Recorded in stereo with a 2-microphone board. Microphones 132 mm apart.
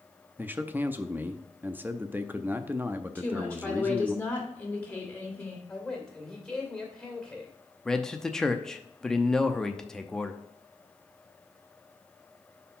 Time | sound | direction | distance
0.4 | a man speaking | 15° right (ahead or behind) | 0.5 m
3.1 | a woman speaking | 15° left (ahead or behind) | 2.5 m
5.7 | a man speaking | 5° left (ahead or behind) | 2.5 m
7.8 | a man speaking | 5° left (ahead or behind) | 0.6 m